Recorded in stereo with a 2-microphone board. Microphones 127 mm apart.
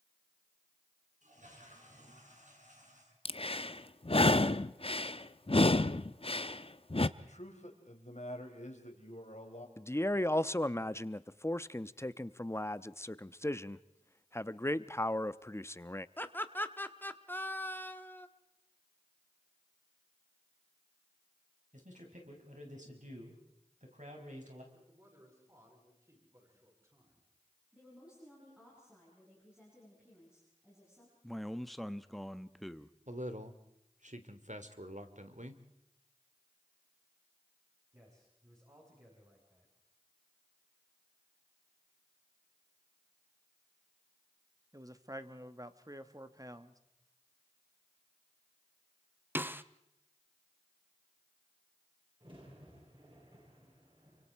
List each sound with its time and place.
1.2 s a toilet flushing: 75° right (ahead or behind), 4 m
3.2 s breathing: 50° left (ahead or behind), 0.5 m
7.2 s a man speaking: 65° left (ahead or behind), 3.5 m
9.8 s a man speaking: 20° left (ahead or behind), 0.5 m
16.2 s laughter: 15° left (ahead or behind), 1.1 m
21.7 s a man speaking: 75° right (ahead or behind), 5 m
24.7 s a man speaking: 25° right (ahead or behind), 8.5 m
27.7 s a woman speaking: 10° right (ahead or behind), 7.5 m
31.2 s a man speaking: centre (ahead or behind), 0.6 m
33.1 s a man speaking: 70° right (ahead or behind), 1.7 m
37.9 s a man speaking: 30° right (ahead or behind), 5 m
44.7 s a man speaking: 25° right (ahead or behind), 1.0 m
49.4 s a snare drum: 15° right (ahead or behind), 0.6 m
52.2 s a crack: 40° right (ahead or behind), 9.5 m